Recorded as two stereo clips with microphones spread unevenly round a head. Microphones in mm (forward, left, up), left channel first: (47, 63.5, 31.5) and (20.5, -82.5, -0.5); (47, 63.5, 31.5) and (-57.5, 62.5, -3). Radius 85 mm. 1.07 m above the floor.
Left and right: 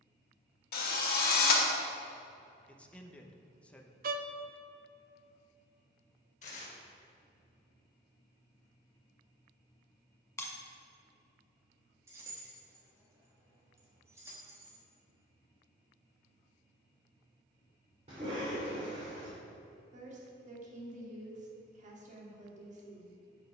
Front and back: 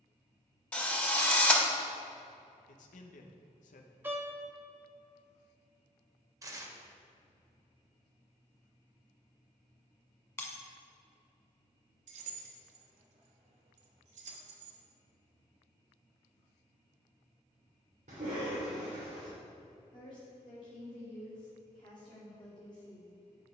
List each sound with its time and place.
0.7 s a drill: 70° left, 1.6 m
2.7 s a man speaking: 5° right, 0.9 m
4.0 s a violin: 85° right, 0.5 m
6.4 s tearing paper: 115° left, 1.4 m
10.4 s breaking glass: 30° left, 1.3 m
12.1 s keys jangling: 175° right, 1.2 m
18.1 s a cough: 155° right, 3 m
19.9 s a woman speaking: 65° right, 2.5 m